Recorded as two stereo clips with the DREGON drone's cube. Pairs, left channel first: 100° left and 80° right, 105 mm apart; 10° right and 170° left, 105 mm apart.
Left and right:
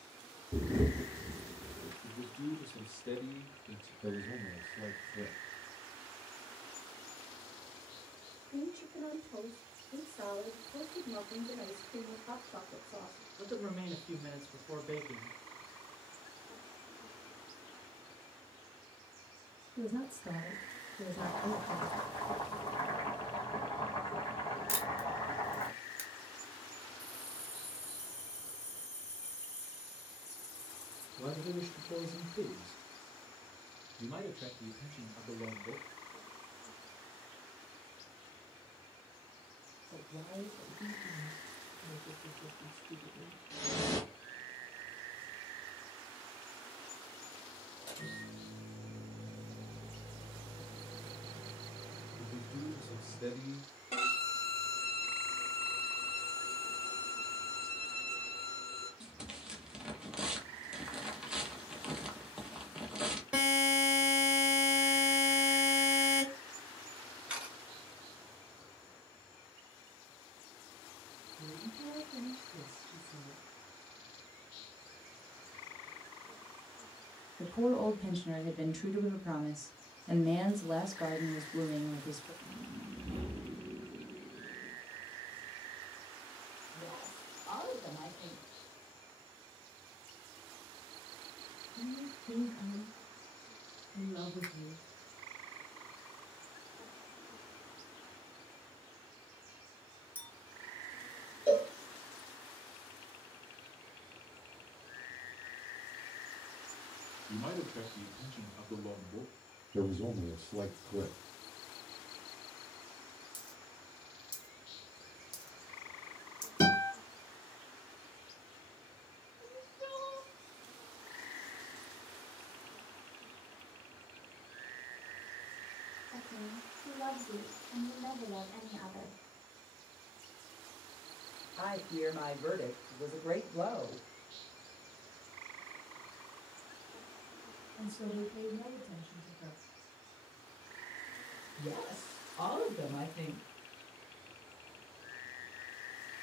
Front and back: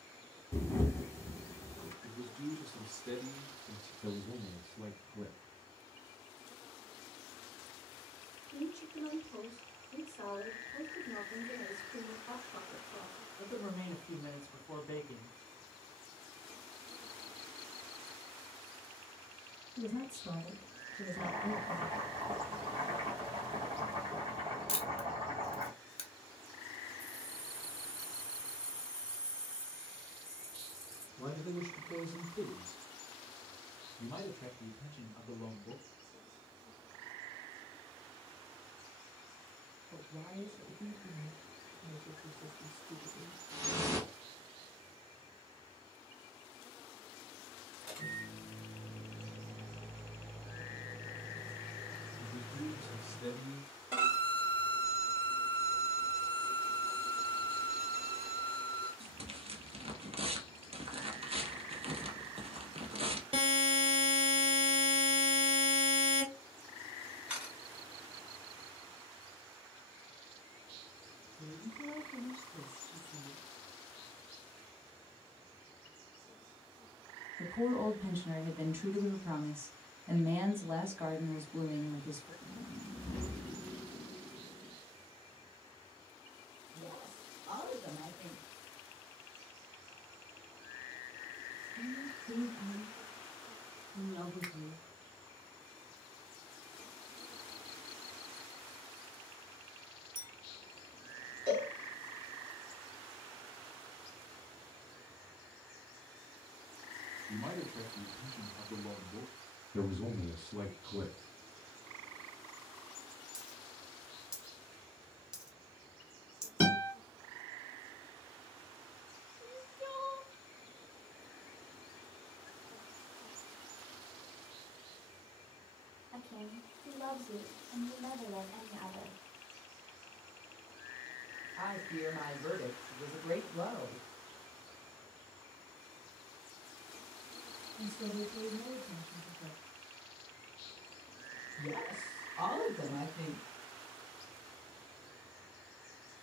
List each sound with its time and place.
0.5 s a camera shutter: 55° right, 0.7 m
2.0 s a man speaking: 65° left, 1.5 m
4.0 s a man speaking: 125° right, 1.1 m
8.4 s a woman speaking: 35° right, 1.1 m
13.4 s a man speaking: 5° right, 1.0 m
19.8 s a woman speaking: 130° right, 1.3 m
21.2 s chopping: 135° left, 1.7 m
24.7 s a camera shutter: 15° right, 0.7 m
27.0 s keys jangling: 130° left, 1.2 m
31.2 s a man speaking: 20° left, 1.4 m
34.0 s a man speaking: 5° right, 1.1 m
39.9 s a woman speaking: 105° right, 1.6 m
43.5 s dripping: 130° left, 1.1 m
47.8 s a microwave: 90° left, 1.8 m
52.2 s a man speaking: 30° right, 1.0 m
53.9 s a violin: 95° left, 1.2 m
59.0 s tearing paper: 160° right, 0.5 m
63.3 s a buzzer: 160° right, 1.0 m
67.3 s a camera shutter: 140° right, 1.4 m
71.4 s a woman speaking: 75° left, 1.6 m
77.4 s a woman speaking: 170° right, 1.1 m
82.4 s a whoosh: 75° right, 0.8 m
86.7 s a woman speaking: 145° left, 1.7 m
91.8 s a woman speaking: 170° left, 1.6 m
94.4 s a finger snap: 80° left, 0.9 m
100.2 s a clink: 160° left, 1.3 m
101.5 s a cowbell: 125° right, 1.8 m
107.3 s a man speaking: 175° left, 1.1 m
109.7 s a man speaking: 115° right, 1.5 m
113.3 s a dropped coin: 90° left, 0.8 m
116.6 s a guitar: 120° left, 1.9 m
119.4 s crying: 135° left, 1.4 m
126.1 s a woman speaking: 155° left, 1.5 m
131.6 s a woman speaking: 95° left, 1.8 m
137.8 s a woman speaking: 110° left, 1.6 m
141.6 s a woman speaking: 175° right, 1.7 m